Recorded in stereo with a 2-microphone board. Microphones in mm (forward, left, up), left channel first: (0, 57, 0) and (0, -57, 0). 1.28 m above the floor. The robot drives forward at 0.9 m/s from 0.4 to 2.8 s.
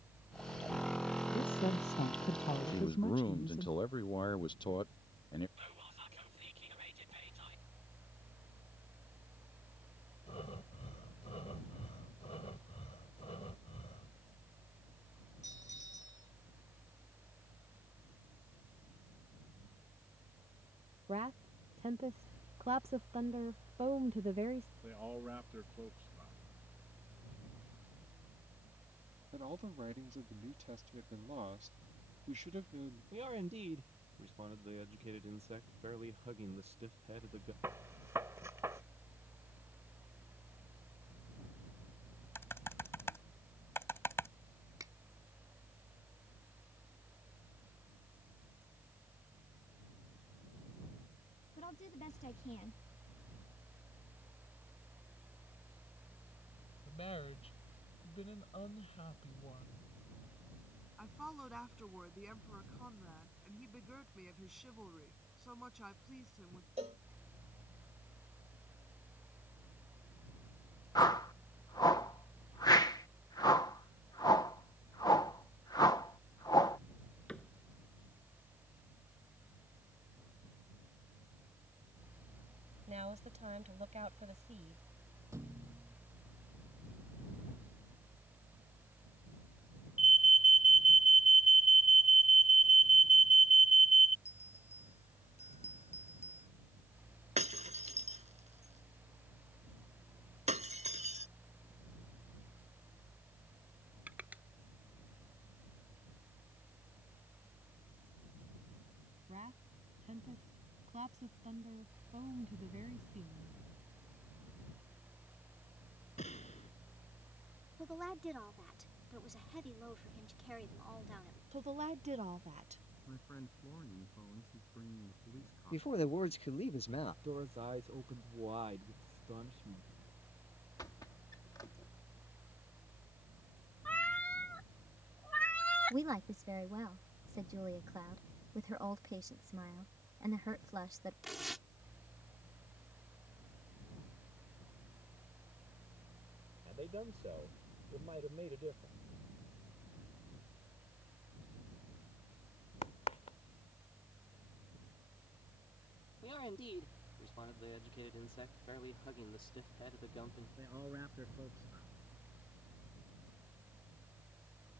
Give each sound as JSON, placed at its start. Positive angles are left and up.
{"t": 1.3, "sound": "a woman speaking", "side_deg": 45}
{"t": 2.7, "sound": "a man speaking", "side_deg": 35}
{"t": 5.6, "sound": "whispering", "side_deg": -60}
{"t": 10.3, "sound": "breathing", "side_deg": 65}
{"t": 15.4, "sound": "a bell", "side_deg": 85}
{"t": 21.1, "sound": "a woman speaking", "side_deg": -60}
{"t": 24.8, "sound": "a man speaking", "side_deg": -15}
{"t": 29.3, "sound": "a man speaking", "side_deg": -85}
{"t": 33.1, "sound": "a man speaking", "side_deg": -65}
{"t": 37.6, "sound": "a gunshot", "side_deg": -25}
{"t": 42.4, "sound": "typing on a keyboard", "side_deg": 20}
{"t": 44.8, "sound": "a finger snap", "side_deg": -35}
{"t": 51.6, "sound": "a woman speaking", "side_deg": 85}
{"t": 56.9, "sound": "a woman speaking", "side_deg": 60}
{"t": 61.0, "sound": "a woman speaking", "side_deg": 0}
{"t": 66.8, "sound": "a cowbell", "side_deg": -60}
{"t": 71.0, "sound": "a whoosh", "side_deg": 35}
{"t": 77.3, "sound": "a cupboard door", "side_deg": 10}
{"t": 82.9, "sound": "a woman speaking", "side_deg": -75}
{"t": 85.3, "sound": "a thud", "side_deg": -25}
{"t": 90.0, "sound": "an alarm", "side_deg": 50}
{"t": 94.2, "sound": "a bell", "side_deg": 70}
{"t": 97.4, "sound": "breaking glass", "side_deg": -80}
{"t": 104.1, "sound": "crushing", "side_deg": -15}
{"t": 109.3, "sound": "a woman speaking", "side_deg": -85}
{"t": 116.2, "sound": "a gunshot", "side_deg": 80}
{"t": 117.8, "sound": "a woman speaking", "side_deg": 0}
{"t": 121.5, "sound": "a woman speaking", "side_deg": -75}
{"t": 123.1, "sound": "a man speaking", "side_deg": 20}
{"t": 125.7, "sound": "a man speaking", "side_deg": 60}
{"t": 127.2, "sound": "a man speaking", "side_deg": -60}
{"t": 130.8, "sound": "a squeak", "side_deg": 30}
{"t": 133.8, "sound": "a cat meowing", "side_deg": 15}
{"t": 135.9, "sound": "a woman speaking", "side_deg": -30}
{"t": 141.2, "sound": "tearing paper", "side_deg": 0}
{"t": 146.7, "sound": "a man speaking", "side_deg": -65}
{"t": 152.8, "sound": "a crack", "side_deg": 70}
{"t": 156.2, "sound": "a man speaking", "side_deg": 50}
{"t": 160.6, "sound": "a man speaking", "side_deg": -25}